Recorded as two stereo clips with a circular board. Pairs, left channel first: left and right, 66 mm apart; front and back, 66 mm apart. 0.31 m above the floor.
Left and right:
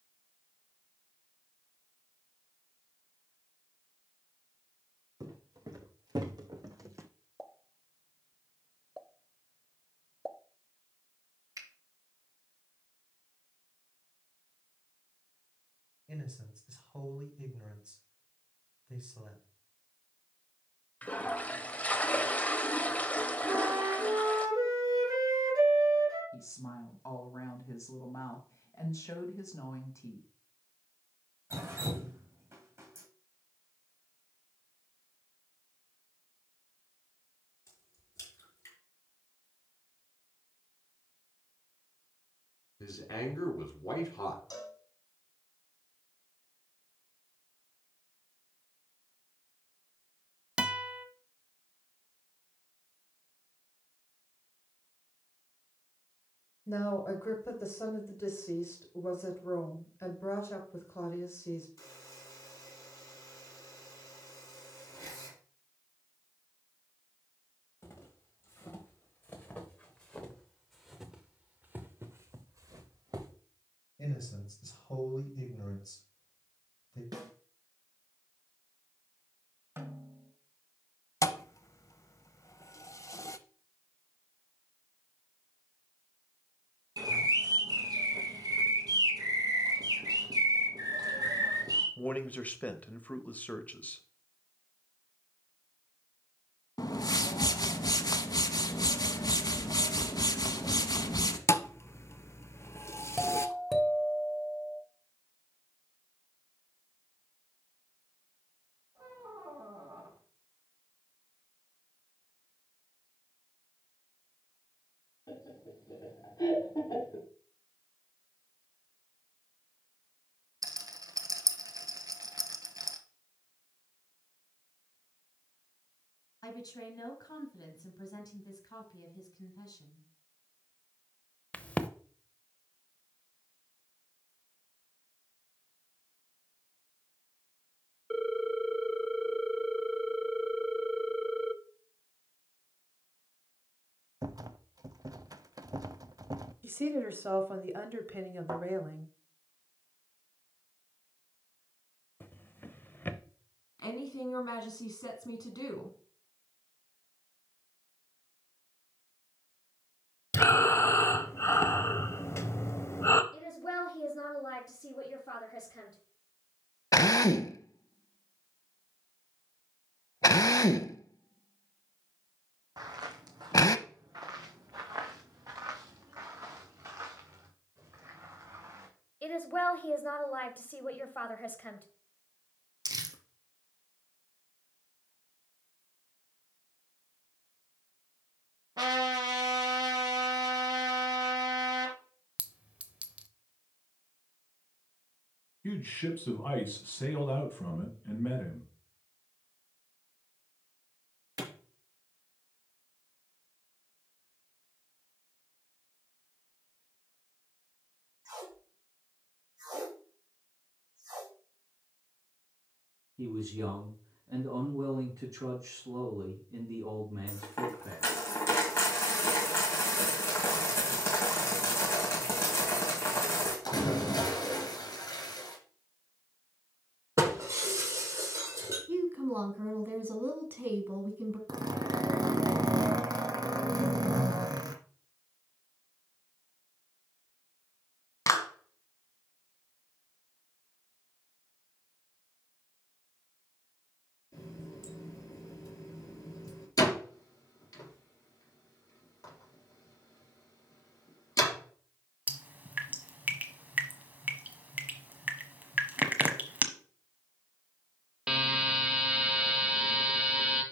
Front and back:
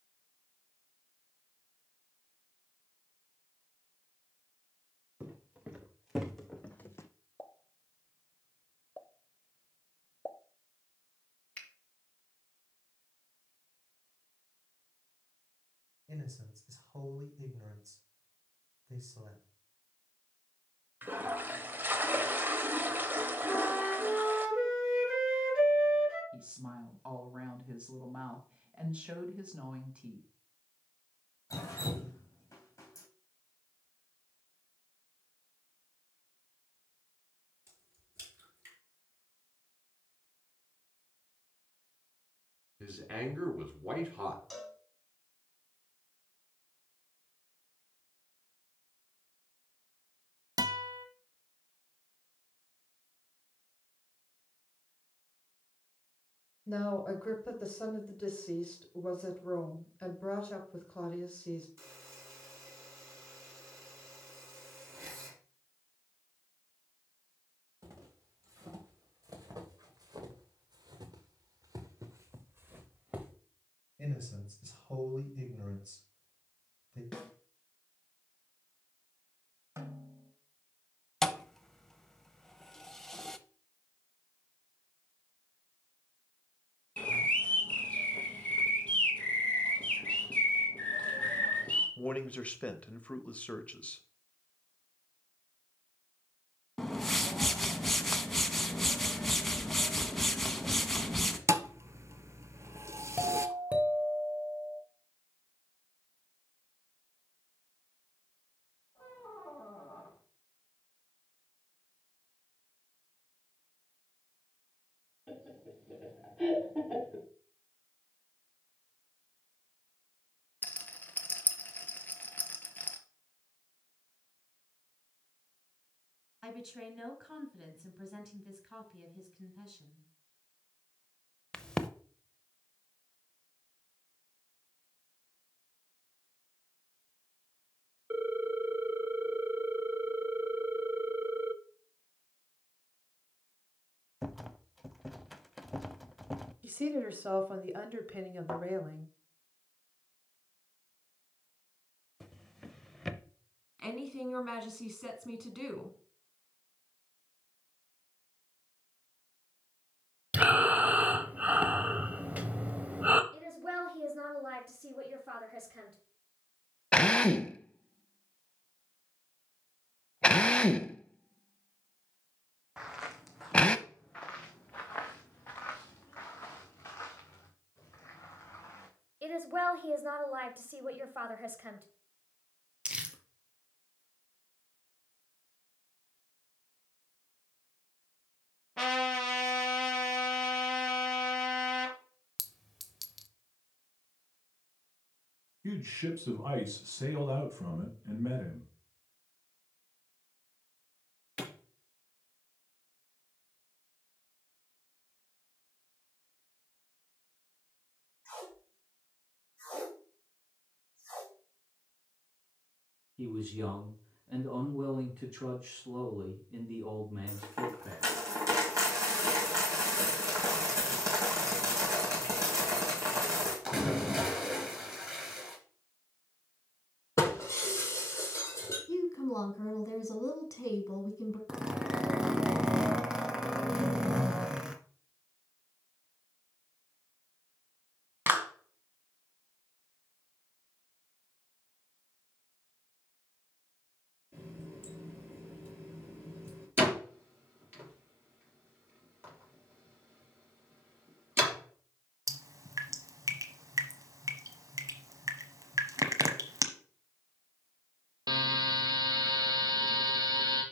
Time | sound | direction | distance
5.2 | footsteps | 115° right | 2 m
7.4 | a pop | 5° left | 0.5 m
11.6 | a finger snap | 70° right | 1.7 m
16.1 | a man speaking | 160° right | 2.5 m
21.0 | a toilet flushing | 145° left | 0.9 m
23.5 | a flute | 100° right | 2.5 m
26.3 | a woman speaking | 110° left | 1.5 m
31.5 | dripping | 45° right | 3 m
37.7 | a crack | 135° left | 5.5 m
42.8 | a man speaking | 115° left | 3 m
44.5 | a cowbell | 90° left | 2.5 m
50.6 | a guitar | 165° right | 0.7 m
56.7 | a woman speaking | 65° left | 1.7 m
61.8 | a buzzer | 130° left | 5 m
67.8 | footsteps | 140° left | 5 m
74.0 | a man speaking | 115° left | 5.5 m
77.1 | a snare drum | 80° right | 2.5 m
79.8 | a snare drum | 140° right | 2 m
81.2 | a thud | 80° left | 0.7 m
87.0 | a bird | 70° right | 2 m
92.0 | a man speaking | 45° left | 0.9 m
96.8 | a whoosh | 85° left | 1.0 m
101.5 | a thud | 135° left | 0.7 m
103.2 | a doorbell | straight behind | 1.4 m
109.0 | a squeak | 65° right | 4 m
115.3 | laughter | 105° left | 2.5 m
120.6 | a rattle | 65° right | 1.1 m
126.4 | a woman speaking | 100° left | 3 m
131.5 | a crack | 55° left | 0.7 m
138.1 | a ringtone | 175° left | 0.7 m
144.2 | a rattle | 90° right | 0.5 m
146.6 | a woman speaking | 125° right | 1.2 m
148.5 | a thud | 100° right | 2.5 m
152.2 | a drawer | 80° left | 0.8 m
153.8 | a woman speaking | 95° left | 2.5 m
160.3 | breathing | 120° left | 0.7 m
163.3 | a woman speaking | 125° left | 5 m
166.9 | a drill | 70° left | 0.6 m
172.8 | footsteps | 100° right | 1.4 m
179.2 | a woman speaking | 140° left | 1.4 m
182.8 | crumpling | 105° right | 1.3 m
188.8 | a trumpet | 80° right | 3 m
192.4 | a clink | 90° right | 0.7 m
195.6 | a man speaking | 145° left | 2.5 m
201.4 | a clap | 75° right | 4 m
208.2 | tape being pulled | 70° right | 4.5 m
213.2 | a man speaking | 100° right | 2.5 m
217.3 | a dropped coin | 140° left | 4.5 m
223.7 | a splash | 105° left | 3 m
227.2 | breaking glass | 50° right | 5 m
228.9 | a woman speaking | 35° right | 3 m
231.5 | a zipper | 100° right | 1.1 m
238.3 | a clap | 125° left | 1.6 m
244.3 | a running tap | 125° left | 3.5 m
246.8 | a door slam | 125° left | 4 m
252.3 | dripping | 150° right | 1.1 m
258.3 | a buzzer | 165° right | 1.5 m